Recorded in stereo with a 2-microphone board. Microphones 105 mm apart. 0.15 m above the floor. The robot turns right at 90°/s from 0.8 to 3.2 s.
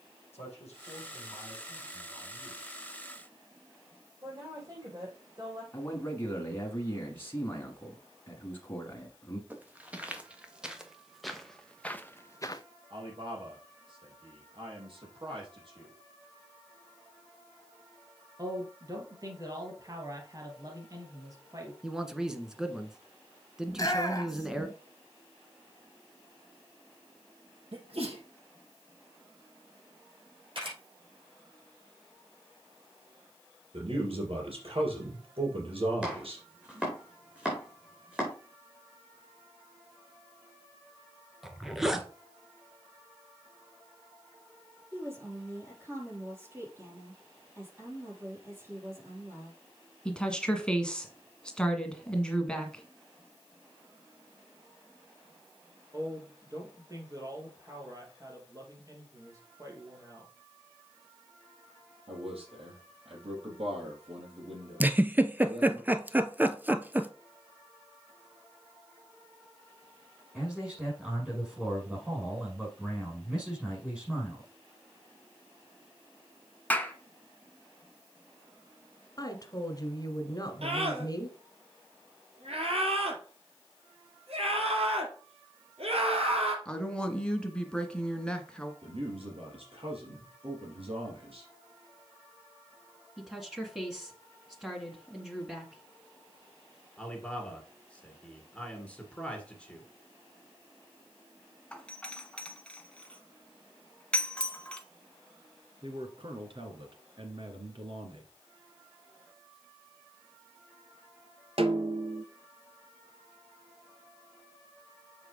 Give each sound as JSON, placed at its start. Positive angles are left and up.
{"t": 0.3, "sound": "a man speaking", "azimuth_deg": 95, "distance_m": 6.0}
{"t": 4.2, "sound": "a woman speaking", "side_deg": -35, "distance_m": 5.5}
{"t": 5.7, "sound": "a man speaking", "side_deg": 20, "distance_m": 1.5}
{"t": 9.5, "sound": "footsteps", "side_deg": -15, "distance_m": 2.0}
{"t": 12.9, "sound": "a man speaking", "side_deg": -50, "distance_m": 4.5}
{"t": 18.4, "sound": "a man speaking", "side_deg": -35, "distance_m": 3.0}
{"t": 21.8, "sound": "a man speaking", "side_deg": -5, "distance_m": 1.3}
{"t": 23.7, "sound": "a shout", "side_deg": 35, "distance_m": 2.0}
{"t": 27.7, "sound": "a sneeze", "side_deg": -65, "distance_m": 3.0}
{"t": 30.6, "sound": "a camera shutter", "side_deg": -55, "distance_m": 5.5}
{"t": 33.7, "sound": "a man speaking", "side_deg": -60, "distance_m": 3.5}
{"t": 36.0, "sound": "chopping", "side_deg": -10, "distance_m": 3.5}
{"t": 41.4, "sound": "a zipper", "side_deg": -5, "distance_m": 1.2}
{"t": 44.9, "sound": "a woman speaking", "side_deg": -25, "distance_m": 4.5}
{"t": 50.0, "sound": "a woman speaking", "side_deg": 10, "distance_m": 1.4}
{"t": 55.9, "sound": "a man speaking", "side_deg": -35, "distance_m": 4.0}
{"t": 62.1, "sound": "a man speaking", "side_deg": -60, "distance_m": 3.5}
{"t": 64.8, "sound": "a giggle", "side_deg": -15, "distance_m": 0.7}
{"t": 70.3, "sound": "a man speaking", "side_deg": -10, "distance_m": 5.5}
{"t": 76.7, "sound": "a clap", "side_deg": 15, "distance_m": 1.3}
{"t": 79.2, "sound": "a woman speaking", "side_deg": 35, "distance_m": 1.7}
{"t": 80.6, "sound": "a scream", "side_deg": -70, "distance_m": 3.5}
{"t": 86.7, "sound": "a woman speaking", "side_deg": 10, "distance_m": 1.4}
{"t": 88.8, "sound": "a man speaking", "side_deg": -60, "distance_m": 3.5}
{"t": 93.2, "sound": "a woman speaking", "side_deg": -5, "distance_m": 1.8}
{"t": 97.0, "sound": "a man speaking", "side_deg": 10, "distance_m": 2.0}
{"t": 101.7, "sound": "a doorbell", "side_deg": 10, "distance_m": 1.5}
{"t": 105.8, "sound": "a man speaking", "side_deg": -55, "distance_m": 2.0}
{"t": 111.6, "sound": "a snare drum", "side_deg": -65, "distance_m": 1.0}